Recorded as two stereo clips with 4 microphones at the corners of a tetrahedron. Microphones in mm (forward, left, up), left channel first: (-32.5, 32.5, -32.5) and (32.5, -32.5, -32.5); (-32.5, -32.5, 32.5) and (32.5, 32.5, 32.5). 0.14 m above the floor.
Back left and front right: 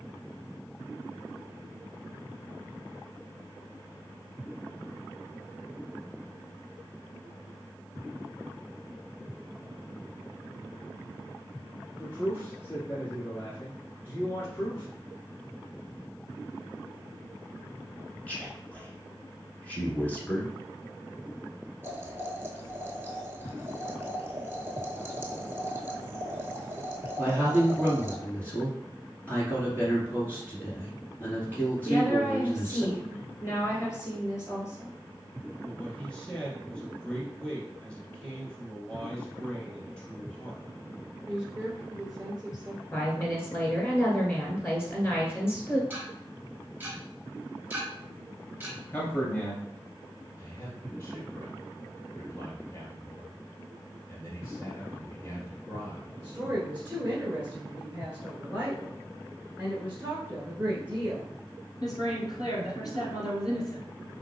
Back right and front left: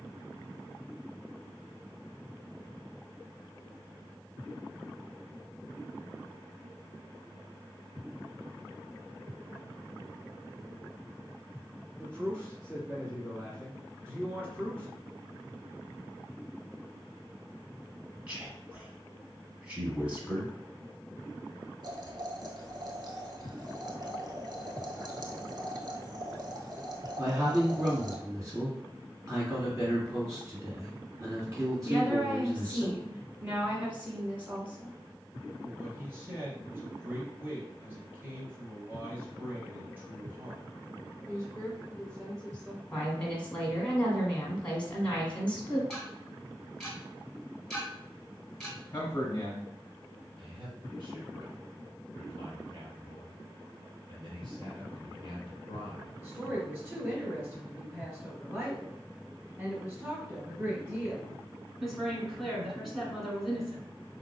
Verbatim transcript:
Proofs, says Benedetto laughing. Do you want proof? Gently, she whispered. By having grown a little, I got a better post today, and have killed three Together I have seen. Now I have seen this also. But what he said was a great weight, as it came from a wise brain and a true heart. Five minutes later, another man placed a knife and spoon. Comfort, Nan. I have news for you, replied Captain, and then he sat up and began to cry. The story was too interesting to be passed over lightly, and it was talked of a great deal. Miss Vrain declared that her stepmother was innocent.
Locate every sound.
12.0 s a man speaking: 100° left, 1.4 m
18.3 s a man speaking: 95° left, 1.3 m
21.8 s boiling: 15° left, 0.6 m
27.2 s a man speaking: 80° left, 2.5 m
31.9 s a woman speaking: 105° left, 1.8 m
35.6 s a man speaking: 70° left, 1.5 m
41.3 s a woman speaking: 40° left, 1.8 m
42.9 s a woman speaking: 160° left, 1.4 m
45.9 s ticking: 60° right, 1.5 m
48.9 s a man speaking: straight behind, 1.2 m
50.4 s a man speaking: 80° left, 2 m
56.2 s a woman speaking: 5° right, 1.2 m
61.8 s a woman speaking: 130° left, 1.7 m